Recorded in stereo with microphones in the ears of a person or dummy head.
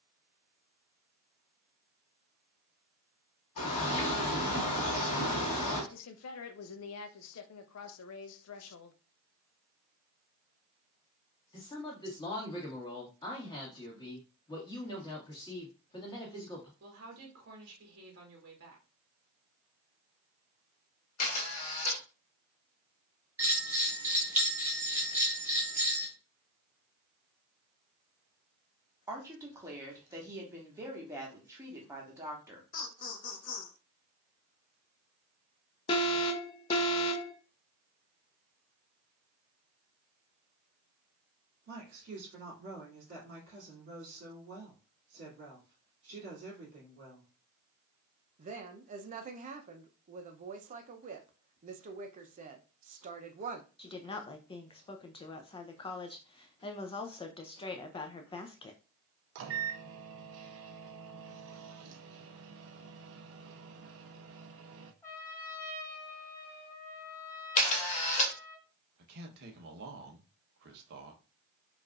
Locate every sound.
3.6 s a bird: 45° left (ahead or behind), 1.6 m
5.9 s a woman speaking: 90° left, 0.6 m
11.5 s a man speaking: 30° left (ahead or behind), 1.6 m
16.8 s a woman speaking: 60° right (ahead or behind), 1.3 m
21.2 s a camera shutter: 45° left (ahead or behind), 1.4 m
23.4 s a bell: 10° right (ahead or behind), 1.5 m
29.1 s a woman speaking: 15° right (ahead or behind), 0.9 m
32.7 s laughter: 45° left (ahead or behind), 0.7 m
35.9 s an alarm: 25° left (ahead or behind), 0.7 m
41.7 s a woman speaking: 60° right (ahead or behind), 2 m
48.4 s a woman speaking: 40° right (ahead or behind), 0.6 m
53.8 s a woman speaking: 30° left (ahead or behind), 0.5 m
59.4 s a microwave: 70° right (ahead or behind), 0.6 m
65.0 s a trumpet: 15° left (ahead or behind), 1.5 m
67.6 s a camera shutter: 40° left (ahead or behind), 1.1 m
69.0 s a man speaking: 55° right (ahead or behind), 0.9 m